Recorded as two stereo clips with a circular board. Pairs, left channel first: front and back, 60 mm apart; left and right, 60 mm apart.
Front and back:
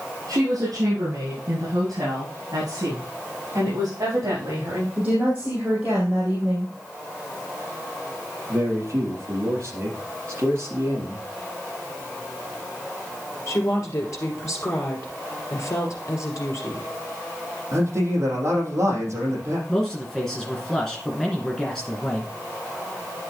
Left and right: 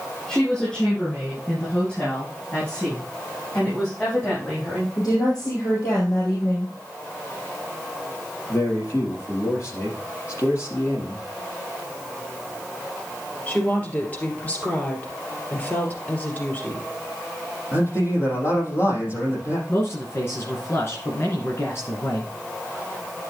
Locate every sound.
0.3 s a woman speaking: 170° left, 5 m; by 4.9 s 150° left, 8.5 m
5.0 s a woman speaking: 115° left, 5 m
8.5 s a man speaking: 135° left, 4.5 m
13.5 s a woman speaking: 25° left, 3 m
17.7 s a man speaking: 135° left, 4 m
19.7 s a man speaking: 75° left, 2 m